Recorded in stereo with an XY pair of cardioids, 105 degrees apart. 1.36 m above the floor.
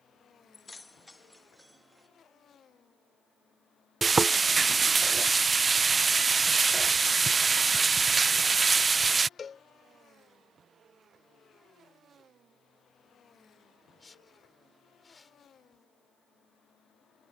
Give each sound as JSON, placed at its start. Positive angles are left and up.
{"t": 0.5, "sound": "keys jangling", "azimuth_deg": 25}
{"t": 4.0, "sound": "frying", "azimuth_deg": -35}
{"t": 9.4, "sound": "a cowbell", "azimuth_deg": 40}
{"t": 13.9, "sound": "a whoosh", "azimuth_deg": 20}